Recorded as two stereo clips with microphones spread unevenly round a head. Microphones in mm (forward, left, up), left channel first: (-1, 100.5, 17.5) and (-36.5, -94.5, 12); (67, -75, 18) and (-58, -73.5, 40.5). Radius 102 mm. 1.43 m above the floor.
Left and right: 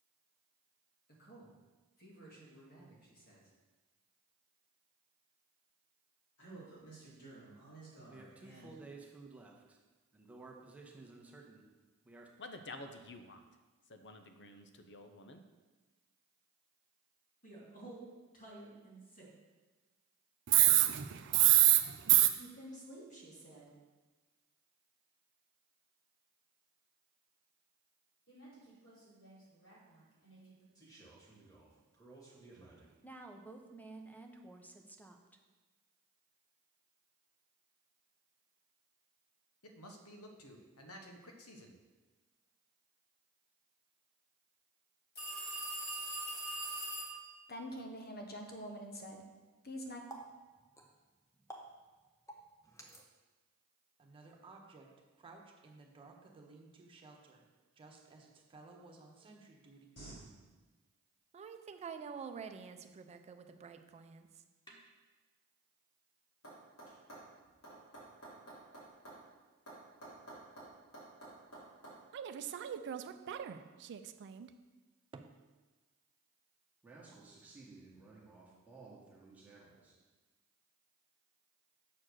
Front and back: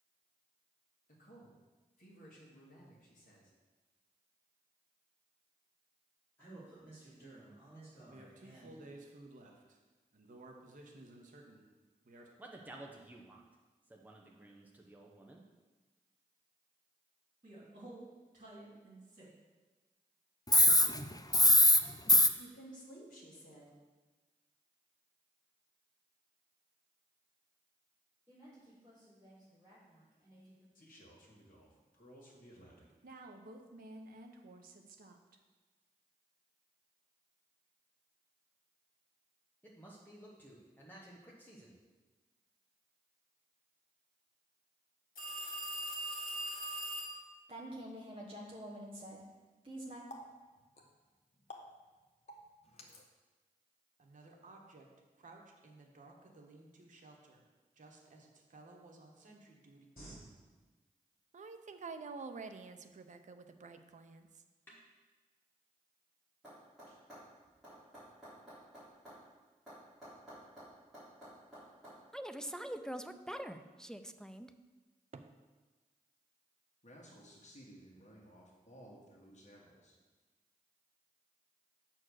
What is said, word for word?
A cold, feverish and rheumatic, she says. I will put Mister Durham on his We have guard two full and... days' food left, and though our position is uncertain, we are... What the devil do you want? Said one of the grooms to the old woman. We are old, tired, and sick. You've been asleep, she said. You meant to keep close to the banks of the Rappahannock, and if you could... Seashells from the Gulf, pearls from the Atlantic. Now both man and horse had stopped. It must be looked to, and that in quick season. Then came to him a gentlewoman and said, These men... Another object crouched in the dark of the lean-to shelter, just as its fellow was on sentry duty. I think I know already, answered Rebecca with a bright glance. I never saw you girls work better, she exclaimed. Rascals succeeded in running off all of their loose animals.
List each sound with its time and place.
1.1 s a man speaking: 30° left, 1.9 m
6.4 s a man speaking: 80° left, 4 m
8.1 s a man speaking: 175° left, 0.9 m
12.4 s a man speaking: 95° left, 0.7 m
17.4 s a man speaking: 130° left, 2.5 m
20.5 s a scream: 65° right, 0.6 m
22.4 s a woman speaking: 25° left, 1.7 m
28.3 s a woman speaking: 100° left, 4 m
30.8 s a man speaking: 5° left, 1.9 m
33.0 s a woman speaking: 160° left, 0.8 m
39.6 s a man speaking: 75° left, 1.0 m
45.1 s a phone ringing: 35° left, 1.9 m
47.5 s a woman speaking: 120° left, 1.0 m
50.1 s a running tap: 15° left, 0.6 m
54.0 s a woman speaking: 165° right, 1.4 m
60.0 s crumpling: 45° left, 2.5 m
61.3 s a woman speaking: 155° right, 0.6 m
64.7 s a snare drum: 85° left, 1.0 m
66.4 s tapping: 90° left, 3.5 m
72.1 s a woman speaking: 80° right, 0.5 m
75.1 s a cupboard door: 160° right, 0.5 m
76.8 s a man speaking: 20° right, 1.5 m